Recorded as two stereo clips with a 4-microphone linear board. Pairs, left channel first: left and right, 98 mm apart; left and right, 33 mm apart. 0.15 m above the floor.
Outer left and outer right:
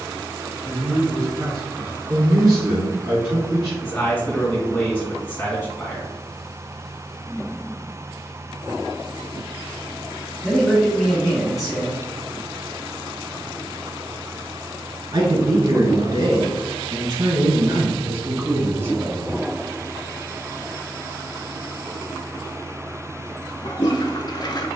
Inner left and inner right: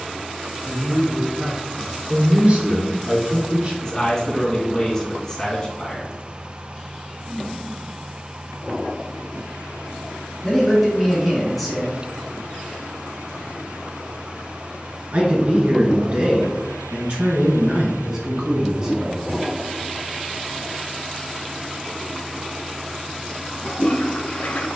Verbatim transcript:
Well, news room, a kingfish. His eyes literally blazed with savage fire. Then he looked at me again and said, I could be here all day and turn in the night, as concluded his wife.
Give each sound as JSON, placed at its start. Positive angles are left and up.
{"t": 0.7, "sound": "a man speaking", "side_deg": -30, "distance_m": 1.6}
{"t": 2.1, "sound": "a man speaking", "side_deg": -35, "distance_m": 1.7}
{"t": 3.8, "sound": "a man speaking", "side_deg": 25, "distance_m": 1.8}
{"t": 10.4, "sound": "a man speaking", "side_deg": 0, "distance_m": 1.7}
{"t": 15.1, "sound": "a man speaking", "side_deg": -50, "distance_m": 1.8}
{"t": 18.0, "sound": "a man speaking", "side_deg": -20, "distance_m": 1.7}
{"t": 23.6, "sound": "a toilet flushing", "side_deg": 50, "distance_m": 0.6}